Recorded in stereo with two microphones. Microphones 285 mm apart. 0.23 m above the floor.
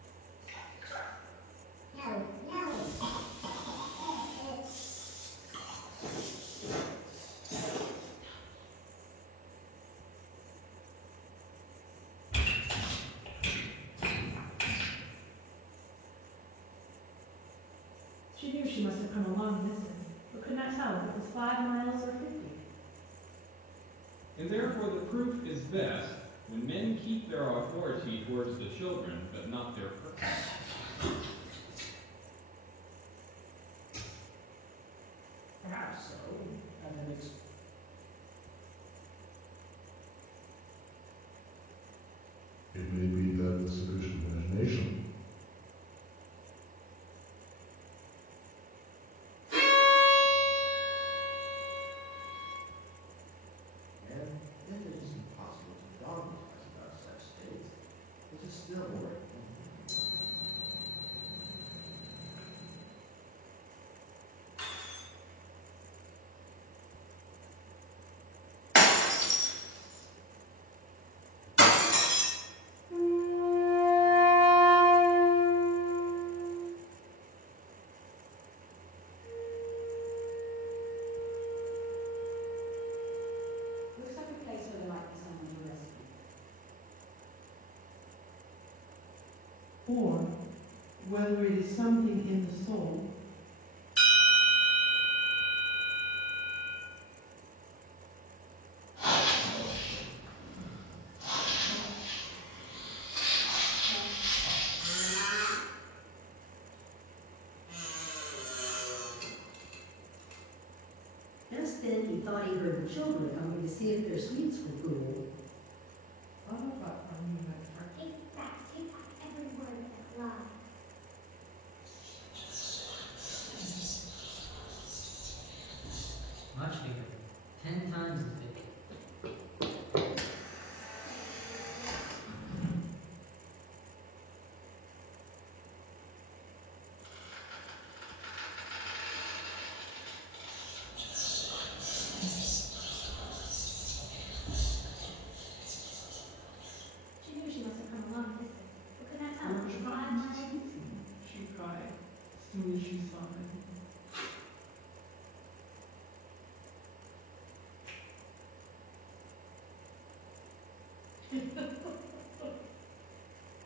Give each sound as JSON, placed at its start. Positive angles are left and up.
{"t": 0.5, "sound": "dripping", "side_deg": 20, "distance_m": 0.9}
{"t": 1.9, "sound": "a cough", "side_deg": -5, "distance_m": 1.7}
{"t": 4.7, "sound": "chewing", "side_deg": 25, "distance_m": 0.9}
{"t": 8.2, "sound": "whispering", "side_deg": -35, "distance_m": 1.4}
{"t": 12.3, "sound": "a pop", "side_deg": 20, "distance_m": 0.7}
{"t": 18.4, "sound": "a woman speaking", "side_deg": -25, "distance_m": 1.1}
{"t": 24.4, "sound": "a man speaking", "side_deg": -15, "distance_m": 1.1}
{"t": 30.2, "sound": "chewing", "side_deg": -25, "distance_m": 1.7}
{"t": 33.9, "sound": "a dropped coin", "side_deg": 35, "distance_m": 1.4}
{"t": 35.6, "sound": "a man speaking", "side_deg": 30, "distance_m": 1.7}
{"t": 42.7, "sound": "a man speaking", "side_deg": -5, "distance_m": 1.0}
{"t": 49.5, "sound": "a violin", "side_deg": 45, "distance_m": 1.9}
{"t": 54.0, "sound": "a man speaking", "side_deg": 30, "distance_m": 1.2}
{"t": 59.5, "sound": "a chime", "side_deg": -10, "distance_m": 1.1}
{"t": 64.6, "sound": "cutlery clinking", "side_deg": 55, "distance_m": 1.2}
{"t": 68.8, "sound": "breaking glass", "side_deg": -40, "distance_m": 0.6}
{"t": 72.9, "sound": "a flute", "side_deg": -20, "distance_m": 1.2}
{"t": 79.2, "sound": "a flute", "side_deg": 5, "distance_m": 1.3}
{"t": 84.0, "sound": "a woman speaking", "side_deg": -10, "distance_m": 1.5}
{"t": 89.9, "sound": "a woman speaking", "side_deg": 20, "distance_m": 1.1}
{"t": 94.0, "sound": "a bell", "side_deg": 25, "distance_m": 1.9}
{"t": 99.0, "sound": "breathing", "side_deg": 15, "distance_m": 1.6}
{"t": 104.8, "sound": "a squeak", "side_deg": -60, "distance_m": 0.5}
{"t": 111.5, "sound": "a woman speaking", "side_deg": 0, "distance_m": 1.4}
{"t": 116.4, "sound": "a woman speaking", "side_deg": 40, "distance_m": 1.9}
{"t": 117.9, "sound": "a woman speaking", "side_deg": -5, "distance_m": 1.6}
{"t": 121.8, "sound": "whispering", "side_deg": -5, "distance_m": 1.5}
{"t": 126.5, "sound": "a man speaking", "side_deg": 60, "distance_m": 1.9}
{"t": 128.6, "sound": "running footsteps", "side_deg": -30, "distance_m": 1.0}
{"t": 130.2, "sound": "a camera shutter", "side_deg": 5, "distance_m": 0.5}
{"t": 132.3, "sound": "a drawer", "side_deg": -15, "distance_m": 0.9}
{"t": 137.0, "sound": "a squeak", "side_deg": 35, "distance_m": 1.8}
{"t": 140.5, "sound": "whispering", "side_deg": -5, "distance_m": 0.9}
{"t": 147.2, "sound": "a woman speaking", "side_deg": -5, "distance_m": 1.2}
{"t": 149.4, "sound": "a woman speaking", "side_deg": 25, "distance_m": 1.8}
{"t": 154.1, "sound": "tape being pulled", "side_deg": 75, "distance_m": 1.1}
{"t": 157.9, "sound": "a finger snap", "side_deg": 15, "distance_m": 1.3}
{"t": 161.2, "sound": "a giggle", "side_deg": 15, "distance_m": 0.6}